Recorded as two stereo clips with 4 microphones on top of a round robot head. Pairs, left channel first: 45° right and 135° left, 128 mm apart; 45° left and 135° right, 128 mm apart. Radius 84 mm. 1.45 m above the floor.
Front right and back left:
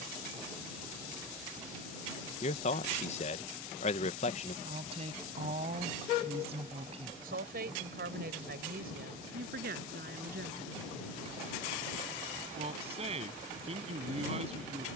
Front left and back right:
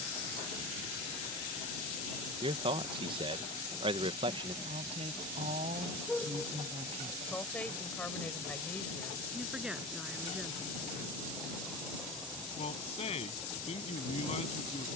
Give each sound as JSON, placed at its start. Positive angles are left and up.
{"t": 2.4, "sound": "a man speaking", "azimuth_deg": -80}
{"t": 4.7, "sound": "a woman speaking", "azimuth_deg": 180}
{"t": 7.2, "sound": "a woman speaking", "azimuth_deg": 125}
{"t": 9.3, "sound": "a woman speaking", "azimuth_deg": 140}
{"t": 12.6, "sound": "a man speaking", "azimuth_deg": 90}